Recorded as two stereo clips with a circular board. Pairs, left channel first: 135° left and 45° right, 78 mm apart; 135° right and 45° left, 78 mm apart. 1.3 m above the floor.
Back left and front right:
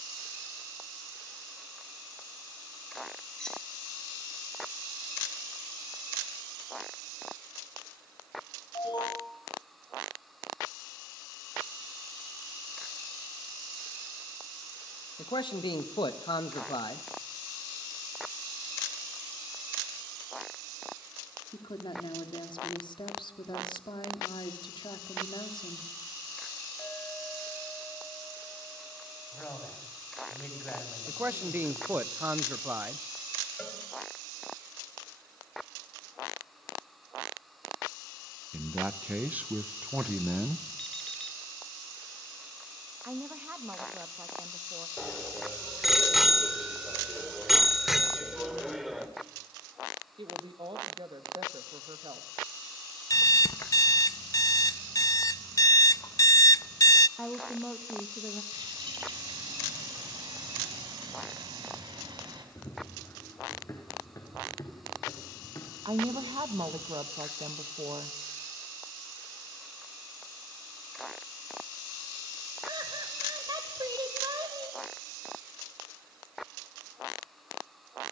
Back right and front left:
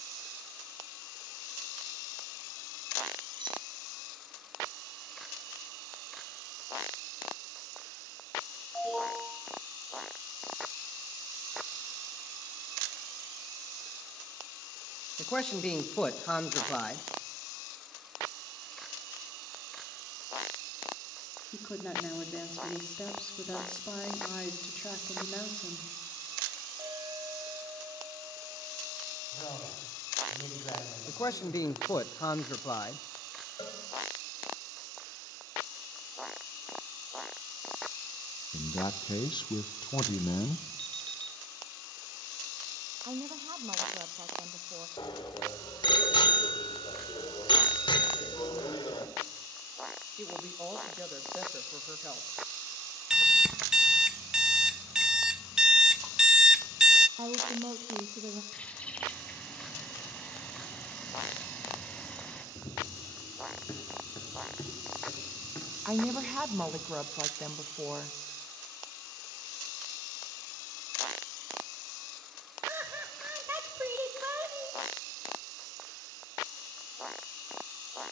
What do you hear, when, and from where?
3.4 s keys jangling: 55° left, 4 m
8.8 s an alarm: 145° left, 10 m
15.2 s a man speaking: 145° left, 1.5 m
21.5 s a woman speaking: 145° left, 3 m
26.8 s a clink: 65° left, 6 m
29.3 s a man speaking: 150° right, 7 m
31.1 s a man speaking: 105° right, 0.8 m
33.6 s a cowbell: 145° right, 7 m
38.5 s a man speaking: 115° right, 0.9 m
40.8 s an alarm clock: 55° left, 2.5 m
43.0 s a woman speaking: 25° left, 1.4 m
45.0 s a bicycle bell: 130° right, 3.5 m
50.2 s a woman speaking: 40° right, 2 m
53.1 s an alarm clock: 125° left, 0.6 m
57.2 s a woman speaking: 50° left, 1.2 m
58.5 s a bird: 60° right, 5 m
62.5 s running footsteps: 165° right, 4.5 m; by 66.8 s 175° left, 8 m
65.8 s a woman speaking: 40° right, 1.5 m
72.7 s laughter: 15° right, 5.5 m